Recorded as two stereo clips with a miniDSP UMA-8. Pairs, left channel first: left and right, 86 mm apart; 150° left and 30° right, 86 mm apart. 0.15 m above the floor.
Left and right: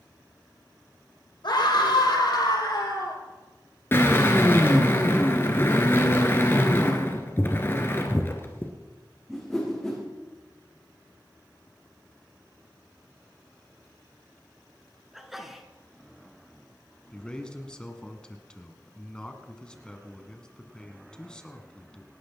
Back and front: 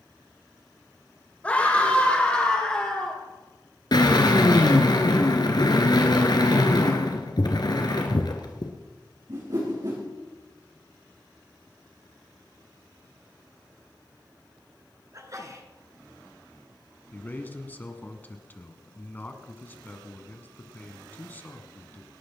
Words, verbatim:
He raised himself on tiptoe and knocked with his pebble against the pane too softly to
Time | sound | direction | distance
1.4 | a scream | 80° left | 6.5 m
3.9 | a drill | 145° left | 2.0 m
9.3 | a whoosh | straight ahead | 5 m
15.1 | a sneeze | 5° right | 2 m
17.1 | a man speaking | 150° left | 1.6 m